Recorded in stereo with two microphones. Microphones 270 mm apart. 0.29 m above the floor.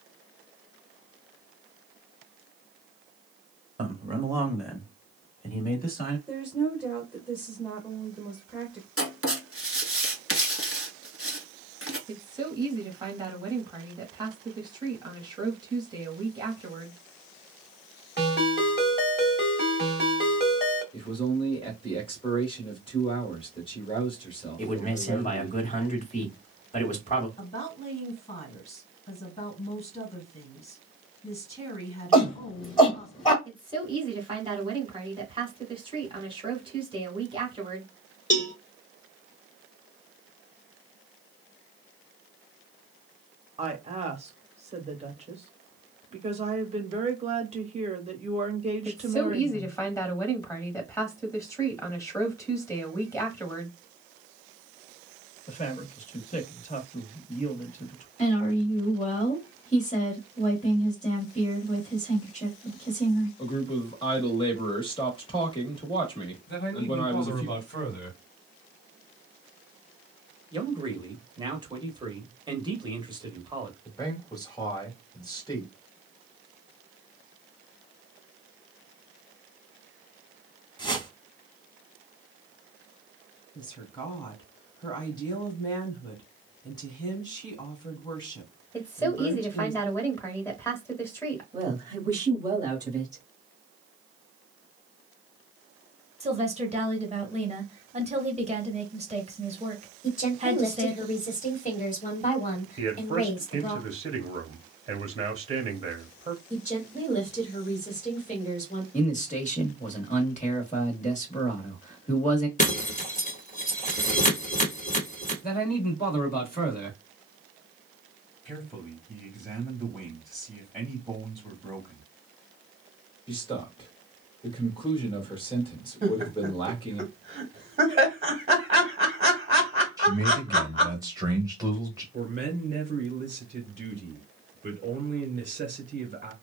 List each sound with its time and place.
3.8 s a man speaking: 25° right (ahead or behind), 1.0 m; by 6.2 s 40° left (ahead or behind), 1.3 m
6.3 s a woman speaking: 5° right (ahead or behind), 0.9 m
9.0 s writing: 55° left (ahead or behind), 0.7 m
12.1 s a woman speaking: 15° right (ahead or behind), 1.2 m
18.2 s a ringtone: 40° left (ahead or behind), 1.2 m
20.9 s a man speaking: 20° left (ahead or behind), 1.4 m
24.6 s a man speaking: 25° left (ahead or behind), 1.2 m
27.4 s a woman speaking: 25° left (ahead or behind), 1.8 m
32.1 s a shout: 20° left (ahead or behind), 1.1 m
33.5 s a woman speaking: 20° right (ahead or behind), 1.4 m
38.3 s a cowbell: 30° left (ahead or behind), 0.7 m
43.6 s a woman speaking: 25° right (ahead or behind), 0.9 m
48.9 s a woman speaking: 10° left (ahead or behind), 1.1 m
55.5 s a man speaking: 30° left (ahead or behind), 1.0 m
58.2 s a woman speaking: 25° left (ahead or behind), 1.1 m
63.4 s a man speaking: 20° left (ahead or behind), 1.0 m
66.5 s a man speaking: 40° left (ahead or behind), 1.9 m
70.5 s a man speaking: 15° right (ahead or behind), 0.9 m
73.8 s a man speaking: 15° left (ahead or behind), 1.5 m
80.8 s a whoosh: 15° left (ahead or behind), 0.6 m
83.5 s a woman speaking: 15° left (ahead or behind), 1.6 m
88.7 s a woman speaking: 10° left (ahead or behind), 1.1 m
91.5 s a woman speaking: 15° right (ahead or behind), 1.5 m
96.2 s a woman speaking: 25° right (ahead or behind), 1.0 m
100.0 s a woman speaking: 30° left (ahead or behind), 1.5 m
102.8 s a man speaking: 20° right (ahead or behind), 1.2 m
106.5 s a woman speaking: 25° left (ahead or behind), 1.7 m
108.9 s a man speaking: 30° left (ahead or behind), 1.0 m
112.6 s breaking glass: 30° left (ahead or behind), 1.1 m
115.4 s a man speaking: 35° left (ahead or behind), 1.2 m
118.5 s a man speaking: centre (ahead or behind), 1.5 m
123.3 s a man speaking: 20° left (ahead or behind), 1.6 m
126.0 s laughter: 25° right (ahead or behind), 1.0 m
130.0 s a man speaking: 10° right (ahead or behind), 1.1 m
132.1 s a man speaking: 25° right (ahead or behind), 1.4 m